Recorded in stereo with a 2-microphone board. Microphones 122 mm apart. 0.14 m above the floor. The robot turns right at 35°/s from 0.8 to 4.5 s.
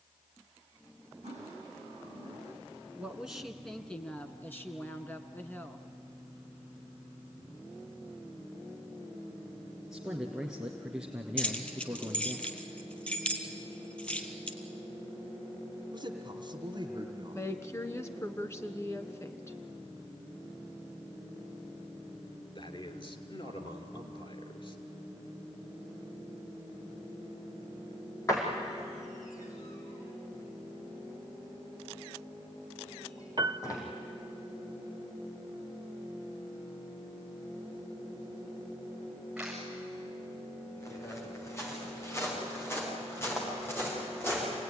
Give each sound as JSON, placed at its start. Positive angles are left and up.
{"t": 1.2, "sound": "cutlery clinking", "azimuth_deg": -75, "distance_m": 6.0}
{"t": 3.0, "sound": "a woman speaking", "azimuth_deg": -20, "distance_m": 1.7}
{"t": 9.9, "sound": "a man speaking", "side_deg": -5, "distance_m": 2.0}
{"t": 11.4, "sound": "keys jangling", "side_deg": 10, "distance_m": 2.0}
{"t": 15.9, "sound": "a man speaking", "side_deg": -40, "distance_m": 3.0}
{"t": 17.4, "sound": "a woman speaking", "side_deg": 25, "distance_m": 1.3}
{"t": 22.6, "sound": "a man speaking", "side_deg": 50, "distance_m": 2.5}
{"t": 28.3, "sound": "a door slam", "side_deg": 30, "distance_m": 5.0}
{"t": 33.4, "sound": "a piano", "side_deg": -45, "distance_m": 0.7}
{"t": 39.4, "sound": "a camera shutter", "side_deg": -5, "distance_m": 7.5}
{"t": 40.8, "sound": "footsteps", "side_deg": 25, "distance_m": 6.5}